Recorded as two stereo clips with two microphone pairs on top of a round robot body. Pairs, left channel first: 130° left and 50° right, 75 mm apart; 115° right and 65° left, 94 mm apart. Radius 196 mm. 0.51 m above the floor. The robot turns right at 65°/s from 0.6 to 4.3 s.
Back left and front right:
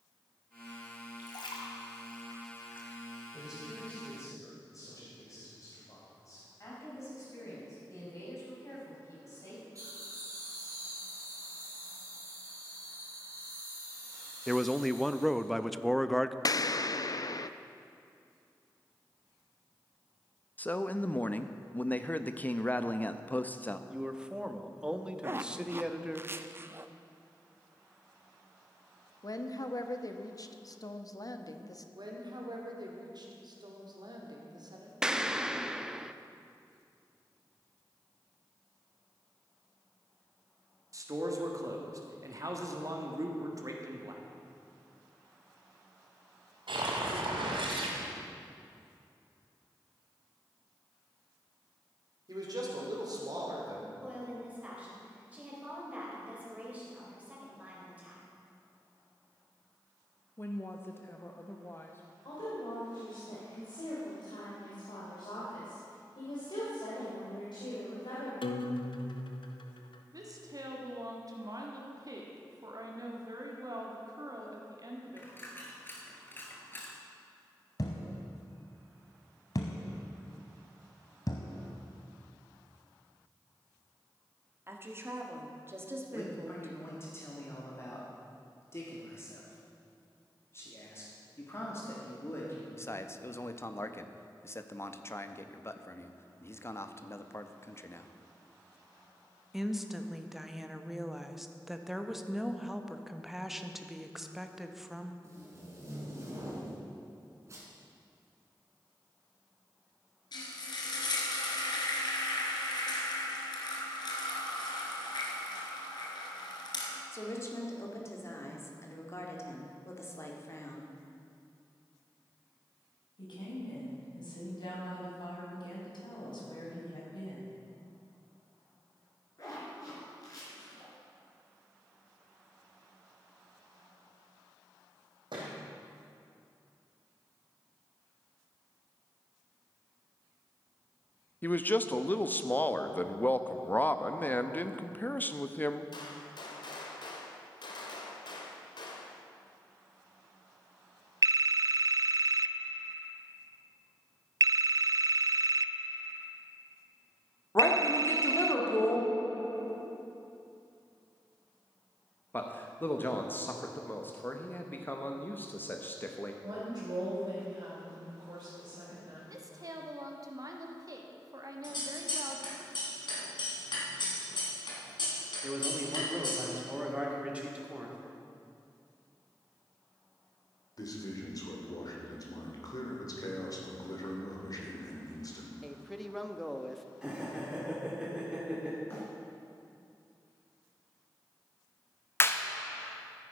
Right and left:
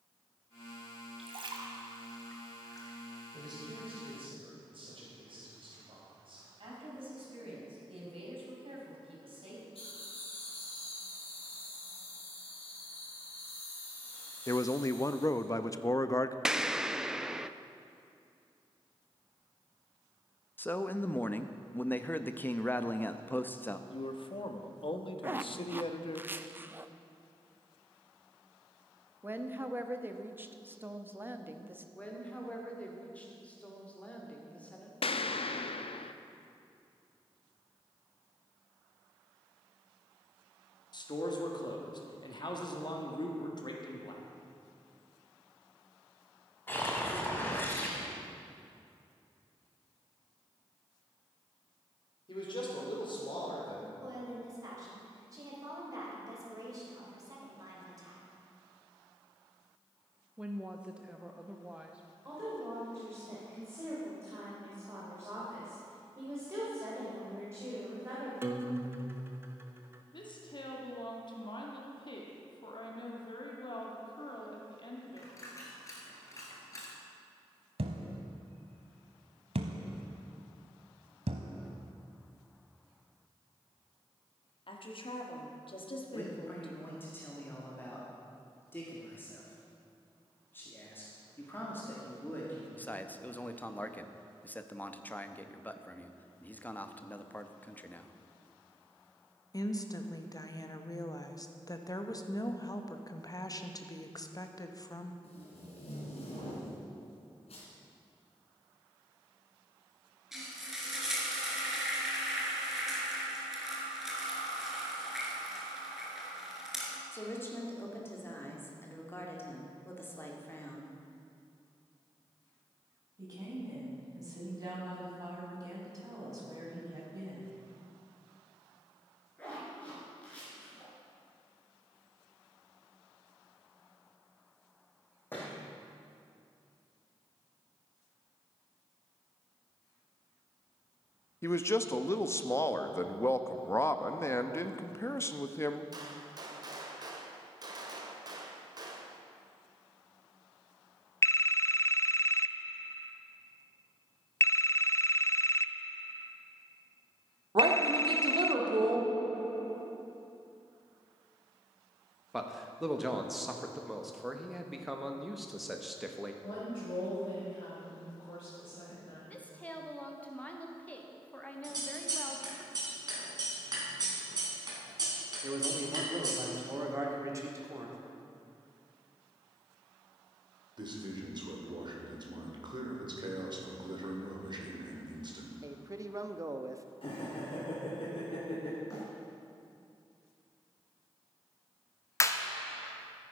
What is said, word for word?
It was curious to consider in such a case as Mister Bond's. After this experience, the invaders were careful to keep a safe. There was only one road by which Beauregard... So in the morning, when they heard the king rattling at the posts out, "You are formal only to the city editor." When, however, they reached Stone's Landing, this when, however, they reached Stone's Landing, the Senate. Stores were closed, and houses along the route were draped in black. He was just a little smaller, though. Foiled in this fashion, she had fallen back in desperation on her second line of attack. When was it ever otherwise? Although Walter spent considerable time in his father's office, he was still studying under a tutor with other. This tale belonged to my little pig, for I know very well the curl at the end of it. After traveling just as big. What are you going to tell me all about digging myself? She asked. You promised that you would. Besides, it was only Tom Larkin who set them on to try and get your butt from you. And he's gone off to another part of the country now. Instantly, Diana realized that there was no help or compassion to be expected from. So Richmond opened his eyes and regarded him with a slight frown. He came in and sitting down by the fire began to tell us where he had been. He was just a little smaller than Welcome Robin, and in comparison with him, right when you get to Liverpool. But Little John suffered the most, for he had become unused to such stiffly. One droll thing happened in the course of the second night. This tale belonged to my little pig, for I know very well. There was only one road by which Beauregard could retreat to Corinth. This vision swept Washington's mind clear of its chaos and glitter and rubbish in an instant. A pretty rum go with.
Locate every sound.
1.2 s a splash: 90° left, 1.1 m; by 3.0 s 155° right, 1.1 m
3.3 s a man speaking: 20° left, 2.5 m; by 6.5 s 85° left, 2.5 m
6.6 s a woman speaking: 80° left, 5 m
9.8 s laughter: 95° right, 2 m
14.5 s a man speaking: 145° right, 0.6 m
16.4 s an explosion: 135° left, 0.5 m
20.6 s a man speaking: 175° left, 0.7 m
23.9 s a man speaking: 125° right, 1.0 m
25.2 s a zipper: 5° left, 0.6 m
29.2 s a woman speaking: 120° left, 1.1 m
31.9 s a woman speaking: 35° right, 2 m
35.0 s an explosion: 130° right, 0.6 m
40.9 s a man speaking: 80° right, 1.9 m
46.7 s a whoosh: 45° right, 1.1 m
52.3 s a man speaking: 80° right, 3 m
54.0 s a woman speaking: 20° left, 4 m
60.4 s a woman speaking: 115° left, 1.1 m
62.2 s a woman speaking: 125° left, 2.5 m
68.4 s a guitar: 135° left, 0.7 m
70.1 s a woman speaking: 80° right, 1.7 m
75.2 s a dropped coin: 165° right, 1.0 m
77.8 s a thud: 85° left, 0.6 m
84.7 s a woman speaking: 100° right, 1.9 m
86.1 s a man speaking: 175° left, 2 m
92.8 s a man speaking: 170° left, 1.0 m
99.5 s a woman speaking: 135° right, 1.2 m
105.2 s tape being pulled: 100° right, 2.5 m
110.3 s frying: 155° left, 1.7 m
117.1 s a woman speaking: straight behind, 2.5 m
123.2 s a woman speaking: 115° left, 4 m
129.4 s a zipper: 170° left, 4 m
135.3 s a thud: 45° right, 2.5 m
141.4 s a man speaking: 175° right, 0.8 m
145.9 s a gunshot: 110° left, 1.4 m
151.2 s a phone ringing: 50° right, 0.6 m
157.6 s a woman speaking: 75° left, 1.9 m
162.3 s a man speaking: 125° left, 1.2 m
166.4 s a woman speaking: 75° right, 3.5 m
169.3 s a woman speaking: 35° right, 1.8 m
171.6 s scissors: 115° left, 3.5 m
175.4 s a man speaking: 20° left, 2.5 m
180.8 s a man speaking: 95° left, 2.5 m
185.6 s a man speaking: 40° left, 0.9 m
187.0 s laughter: 130° right, 2.5 m
188.9 s a bird: 170° right, 5 m
192.2 s a clap: 175° right, 1.0 m